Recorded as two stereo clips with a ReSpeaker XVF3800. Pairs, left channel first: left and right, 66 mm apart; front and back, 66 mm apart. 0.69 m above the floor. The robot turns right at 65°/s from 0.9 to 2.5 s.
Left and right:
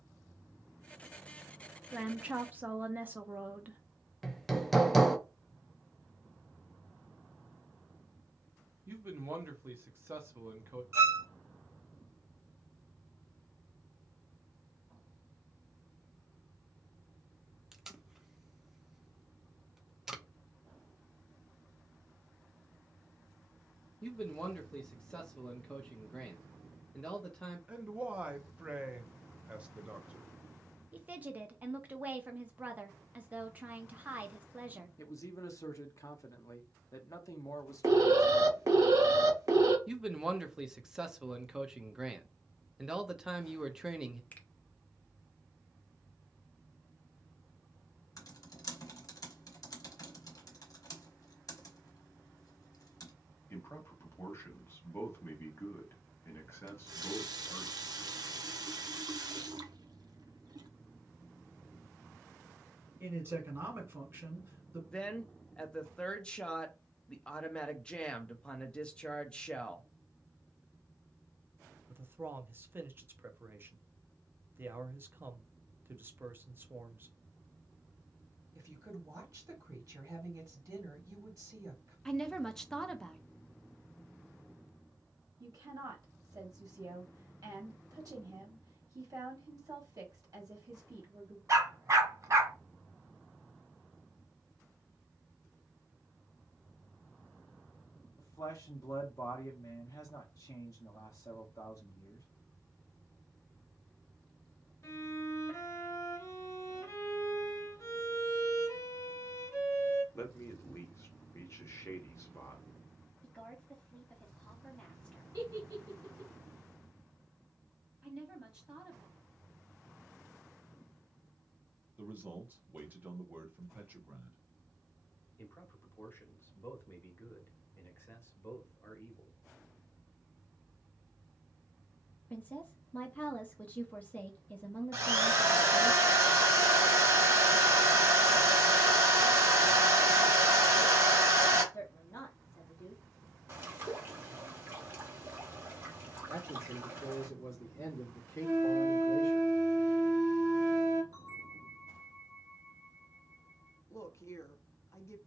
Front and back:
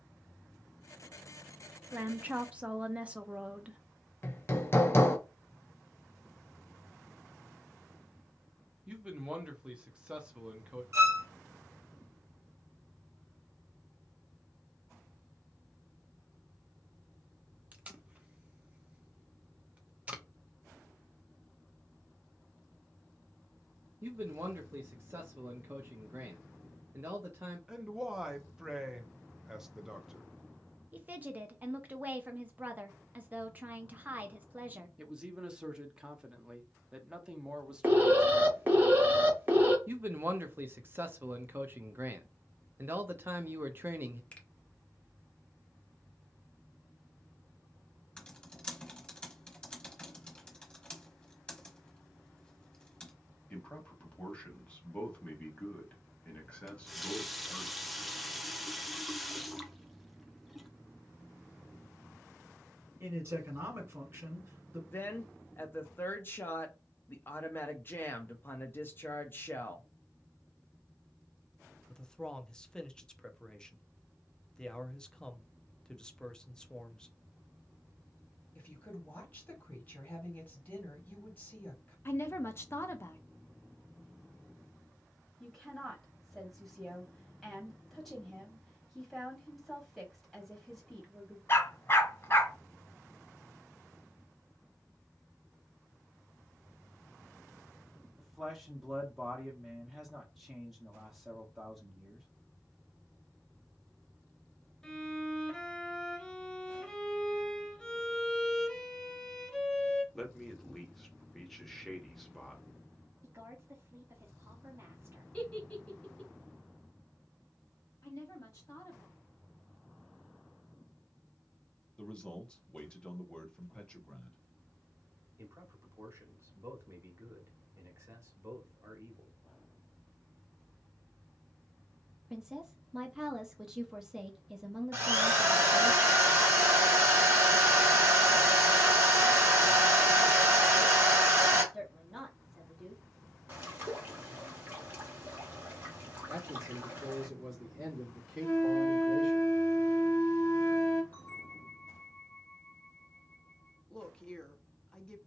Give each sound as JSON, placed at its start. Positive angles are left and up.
{"t": 1.9, "sound": "a woman speaking", "azimuth_deg": -165, "distance_m": 0.6}
{"t": 4.2, "sound": "hammering", "azimuth_deg": 5, "distance_m": 0.6}
{"t": 8.9, "sound": "a man speaking", "azimuth_deg": -115, "distance_m": 0.9}
{"t": 10.9, "sound": "a violin", "azimuth_deg": -135, "distance_m": 0.9}
{"t": 17.7, "sound": "tape being pulled", "azimuth_deg": -165, "distance_m": 0.7}
{"t": 24.0, "sound": "a man speaking", "azimuth_deg": 155, "distance_m": 0.6}
{"t": 27.7, "sound": "a man speaking", "azimuth_deg": -115, "distance_m": 0.7}
{"t": 30.9, "sound": "a woman speaking", "azimuth_deg": -135, "distance_m": 0.7}
{"t": 35.0, "sound": "a man speaking", "azimuth_deg": 105, "distance_m": 0.7}
{"t": 37.8, "sound": "an alarm", "azimuth_deg": -125, "distance_m": 1.0}
{"t": 39.9, "sound": "a man speaking", "azimuth_deg": -165, "distance_m": 0.6}
{"t": 44.3, "sound": "a finger snap", "azimuth_deg": 50, "distance_m": 0.7}
{"t": 48.2, "sound": "typing on a keyboard", "azimuth_deg": 70, "distance_m": 1.1}
{"t": 53.5, "sound": "a man speaking", "azimuth_deg": 60, "distance_m": 1.3}
{"t": 56.7, "sound": "a running tap", "azimuth_deg": -90, "distance_m": 0.6}
{"t": 63.0, "sound": "a man speaking", "azimuth_deg": -135, "distance_m": 1.8}
{"t": 64.9, "sound": "a woman speaking", "azimuth_deg": 25, "distance_m": 0.7}
{"t": 71.9, "sound": "a man speaking", "azimuth_deg": -70, "distance_m": 0.6}
{"t": 78.5, "sound": "a woman speaking", "azimuth_deg": -60, "distance_m": 2.0}
{"t": 82.0, "sound": "a woman speaking", "azimuth_deg": 15, "distance_m": 0.7}
{"t": 85.4, "sound": "a woman speaking", "azimuth_deg": -90, "distance_m": 1.6}
{"t": 91.5, "sound": "a dog barking", "azimuth_deg": -55, "distance_m": 1.8}
{"t": 98.2, "sound": "a man speaking", "azimuth_deg": 95, "distance_m": 0.8}
{"t": 104.8, "sound": "a violin", "azimuth_deg": 70, "distance_m": 1.2}
{"t": 110.1, "sound": "a man speaking", "azimuth_deg": 85, "distance_m": 1.0}
{"t": 113.2, "sound": "a woman speaking", "azimuth_deg": 155, "distance_m": 1.5}
{"t": 115.3, "sound": "a giggle", "azimuth_deg": -70, "distance_m": 1.6}
{"t": 118.0, "sound": "a woman speaking", "azimuth_deg": -15, "distance_m": 1.5}
{"t": 122.0, "sound": "a man speaking", "azimuth_deg": -60, "distance_m": 0.9}
{"t": 125.4, "sound": "a man speaking", "azimuth_deg": 140, "distance_m": 1.2}
{"t": 132.3, "sound": "a woman speaking", "azimuth_deg": 110, "distance_m": 0.9}
{"t": 134.9, "sound": "a drill", "azimuth_deg": -130, "distance_m": 1.7}
{"t": 141.7, "sound": "a woman speaking", "azimuth_deg": 105, "distance_m": 0.8}
{"t": 143.5, "sound": "a bird", "azimuth_deg": -135, "distance_m": 1.4}
{"t": 146.3, "sound": "a man speaking", "azimuth_deg": 100, "distance_m": 1.5}
{"t": 148.4, "sound": "a flute", "azimuth_deg": -50, "distance_m": 1.3}
{"t": 151.1, "sound": "a bell", "azimuth_deg": -65, "distance_m": 1.8}
{"t": 153.9, "sound": "a woman speaking", "azimuth_deg": 70, "distance_m": 0.6}